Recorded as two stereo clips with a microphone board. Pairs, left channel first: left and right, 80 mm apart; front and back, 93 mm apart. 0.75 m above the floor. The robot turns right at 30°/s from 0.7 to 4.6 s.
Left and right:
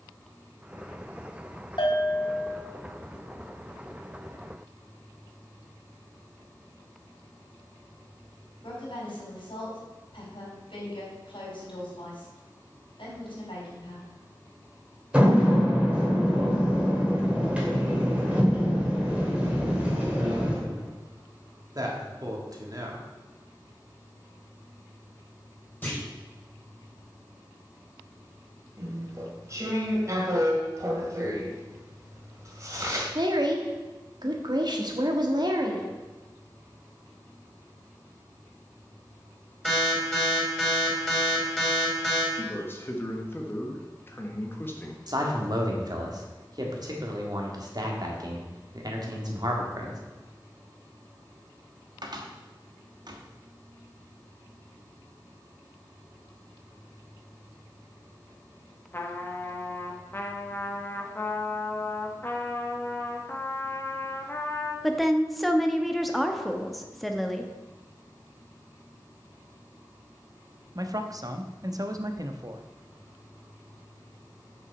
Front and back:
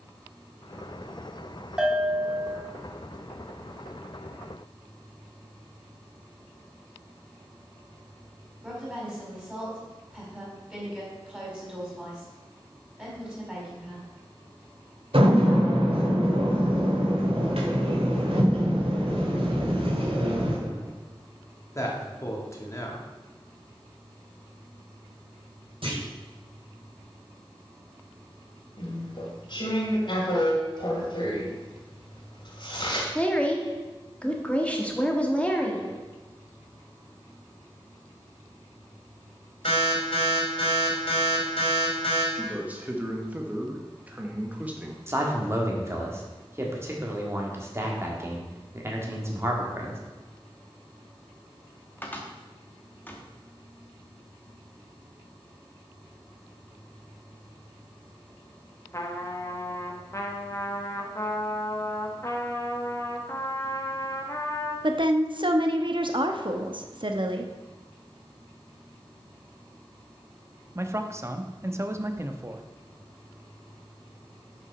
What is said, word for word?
Rub the venison with salt, pepper, vinegar, cloves and allspice. Then put in a baking pan. That poured to now. Chewing Napoli Puppet Theory. Larry? Good gracious, where was Larry? He goes hither and thither, turning and twisting. Aside from loathing Phyllis, he had particularly wanted to stag that game and entertain some harbor friends. But then, so many readers are fools, said Lily. My frock's on, and so is my pinafore.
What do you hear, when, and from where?
1.8 s a bell: 100° left, 1.6 m; by 2.6 s 125° left, 1.6 m
8.6 s a woman speaking: 100° left, 4 m
15.1 s a door slam: 165° right, 2.5 m
21.8 s a man speaking: 55° right, 1.8 m
25.8 s a clunk: 160° left, 4 m
28.8 s chewing: 35° right, 2 m
33.1 s a woman speaking: 75° right, 1.4 m
39.6 s an alarm: straight ahead, 3.5 m
42.3 s a man speaking: 120° left, 1.2 m
45.1 s a man speaking: 120° right, 1.8 m
52.0 s a cupboard door: 70° right, 1.1 m
58.9 s a trumpet: 40° left, 1.1 m
64.8 s a woman speaking: straight behind, 0.9 m
70.8 s a man speaking: 125° right, 0.7 m